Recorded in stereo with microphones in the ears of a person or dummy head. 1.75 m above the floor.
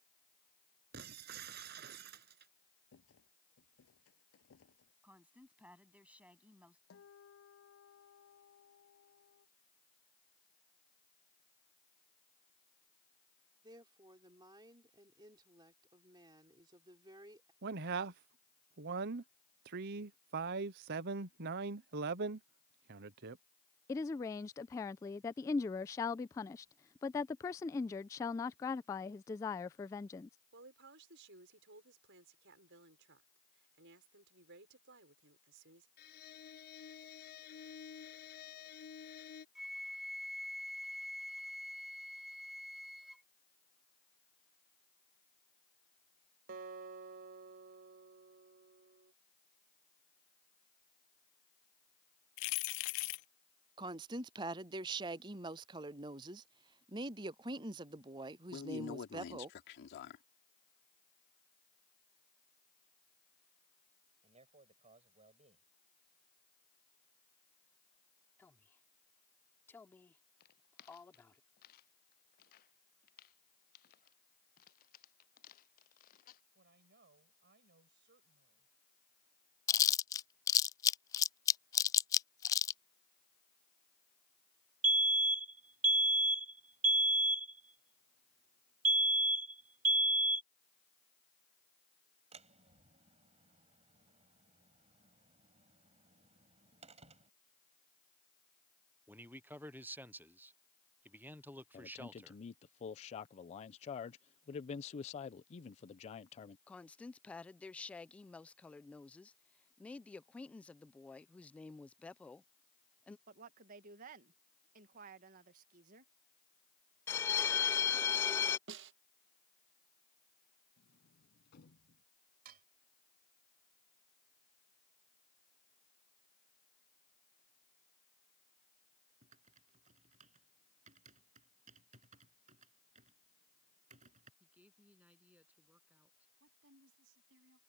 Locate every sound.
0.9 s breaking glass: 55° right (ahead or behind)
2.9 s a rattle: 80° left
5.0 s a woman speaking: 10° right (ahead or behind)
6.9 s a guitar: 75° left (ahead or behind)
13.6 s a woman speaking: 25° right (ahead or behind)
17.6 s a man speaking: 55° right (ahead or behind)
23.9 s a woman speaking: 15° left (ahead or behind)
30.5 s a woman speaking: 60° right (ahead or behind)
36.0 s a violin: 60° left (ahead or behind)
39.5 s a flute: centre (ahead or behind)
46.5 s a guitar: 50° right (ahead or behind)
52.4 s keys jangling: 45° left (ahead or behind)
53.8 s a woman speaking: 30° right (ahead or behind)
58.5 s a man speaking: 70° left (ahead or behind)
64.2 s a man speaking: 35° right (ahead or behind)
68.4 s a man speaking: 15° left (ahead or behind)
70.4 s footsteps: 60° left (ahead or behind); by 76.4 s 55° left (ahead or behind)
76.5 s a woman speaking: 65° right (ahead or behind)
79.7 s chewing: 20° left (ahead or behind)
84.8 s a fire alarm: 70° right (ahead or behind)
92.3 s a door slam: 35° right (ahead or behind)
99.1 s a man speaking: 10° right (ahead or behind)
101.7 s a man speaking: 40° left (ahead or behind)
106.7 s a woman speaking: 10° left (ahead or behind)
113.3 s a woman speaking: 45° right (ahead or behind)
117.1 s a bell: 10° left (ahead or behind)
118.7 s a snare drum: 70° right (ahead or behind)
120.8 s a sliding door: 60° left (ahead or behind)
122.5 s dishes clattering: 55° right (ahead or behind)
129.2 s typing on a keyboard: 40° right (ahead or behind)
134.4 s a woman speaking: 10° right (ahead or behind)
136.4 s a woman speaking: 65° right (ahead or behind)